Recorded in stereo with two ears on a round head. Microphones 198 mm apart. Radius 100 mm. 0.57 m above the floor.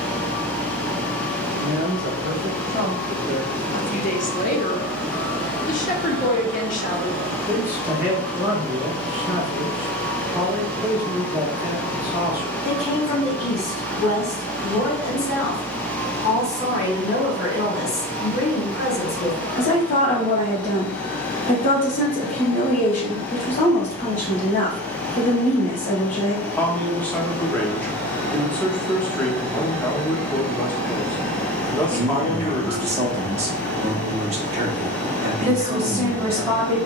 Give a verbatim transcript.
And a perfect trunk there. A few days later, the shepherd boy again shouted, "Please to Hail Columbia, Snuffish, Polly, please meet that captain saucer." They came from the east, west, north, and south, all sorry to know of her illness and bringing presents with her. As I thought on what I had done, I felt a sense of humiliation, which was almost punishment enough for the meanness of which I... On the other side of the range, we would search for a street among Howard Court West Hills. Thus finally urged the Sultans, or words of Turkey. This was soon responded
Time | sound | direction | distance
1.5 | a man speaking | 50° left (ahead or behind) | 1.7 m
3.7 | a woman speaking | 35° left (ahead or behind) | 0.7 m
7.5 | a man speaking | 10° right (ahead or behind) | 0.8 m
12.6 | a woman speaking | 45° left (ahead or behind) | 1.9 m
19.5 | a woman speaking | 30° left (ahead or behind) | 2.0 m
26.4 | a man speaking | 5° left (ahead or behind) | 0.7 m
31.9 | a man speaking | 30° right (ahead or behind) | 0.7 m
35.5 | a woman speaking | 15° right (ahead or behind) | 0.9 m